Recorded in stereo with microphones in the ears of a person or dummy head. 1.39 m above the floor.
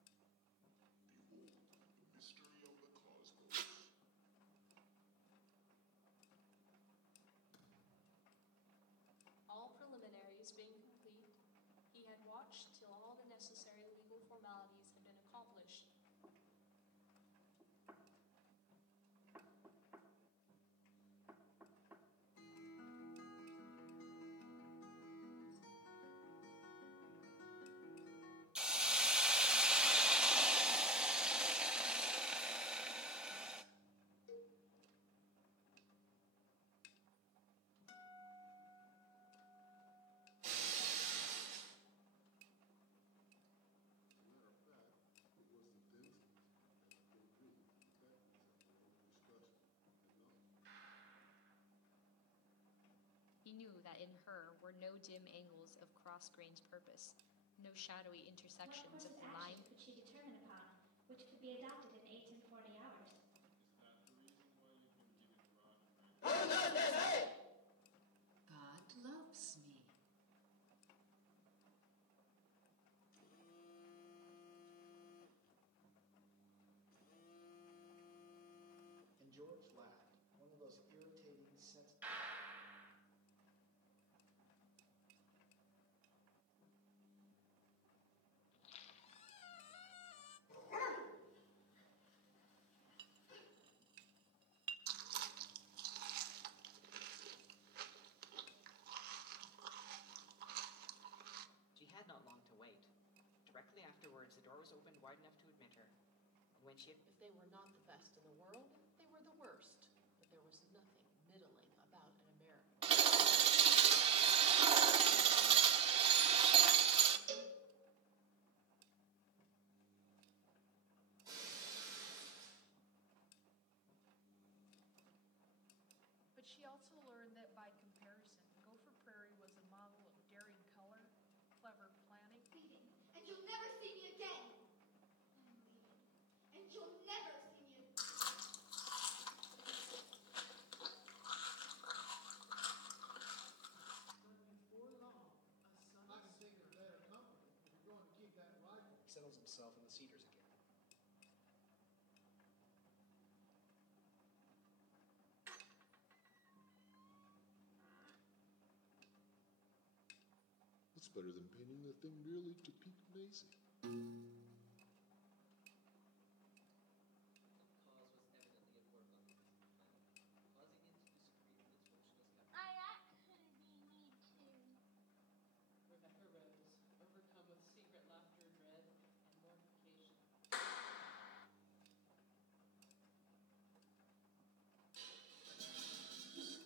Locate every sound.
1.1 s a man speaking: 75° right (ahead or behind), 3.5 m; by 4.0 s 80° right, 0.9 m
3.5 s tape being pulled: 45° right (ahead or behind), 1.0 m
7.5 s a thud: 80° left, 5.5 m
9.5 s a woman speaking: 75° left (ahead or behind), 2 m
16.2 s knocking: 10° right (ahead or behind), 1.7 m
22.4 s a guitar: 65° left (ahead or behind), 1.8 m
28.6 s a hiss: 5° right (ahead or behind), 0.7 m
34.3 s a cowbell: 75° left (ahead or behind), 1.3 m
37.9 s a guitar: 70° left (ahead or behind), 2 m
40.4 s breaking glass: 40° right (ahead or behind), 5 m
44.1 s a man speaking: 80° left, 3.5 m
50.6 s a gunshot: 55° right (ahead or behind), 6.5 m
53.5 s a woman speaking: 80° left, 0.6 m
58.6 s a woman speaking: 35° right (ahead or behind), 7.5 m
63.6 s a man speaking: 30° right (ahead or behind), 5.5 m
66.2 s a shout: 50° left (ahead or behind), 1.5 m
68.5 s a woman speaking: 85° right, 3 m
73.1 s a phone buzzing: 40° left (ahead or behind), 0.6 m
79.2 s a man speaking: 20° right (ahead or behind), 5 m
82.0 s a gunshot: 5° right (ahead or behind), 5 m
88.5 s a squeak: 35° left (ahead or behind), 0.6 m
90.5 s a dog barking: 45° left (ahead or behind), 6.5 m
93.0 s a clink: 25° right (ahead or behind), 0.8 m
94.9 s chewing: 45° right (ahead or behind), 0.8 m
101.8 s a man speaking: 25° left (ahead or behind), 1.6 m
107.1 s a woman speaking: 5° right (ahead or behind), 2 m
112.8 s hammering: 30° right (ahead or behind), 1.1 m
117.3 s a cowbell: 45° right (ahead or behind), 2 m
121.2 s breaking glass: 20° right (ahead or behind), 7.5 m
126.4 s a woman speaking: centre (ahead or behind), 0.9 m
132.5 s a shout: 10° right (ahead or behind), 7 m
138.0 s chewing: 25° left (ahead or behind), 1.1 m
144.2 s a woman speaking: 85° left, 5 m
146.1 s a man speaking: 30° right (ahead or behind), 3.5 m
149.1 s a man speaking: 45° left (ahead or behind), 2 m
155.5 s a squeak: 15° right (ahead or behind), 0.7 m
160.9 s a man speaking: 35° left (ahead or behind), 0.6 m
163.8 s a piano: 75° right (ahead or behind), 1.1 m
167.6 s a man speaking: 35° right (ahead or behind), 6 m
172.5 s a child speaking: 60° right (ahead or behind), 0.7 m
175.9 s a woman speaking: 10° left (ahead or behind), 7 m
180.5 s a clap: 55° left (ahead or behind), 0.9 m
185.0 s dishes clattering: 40° right (ahead or behind), 5 m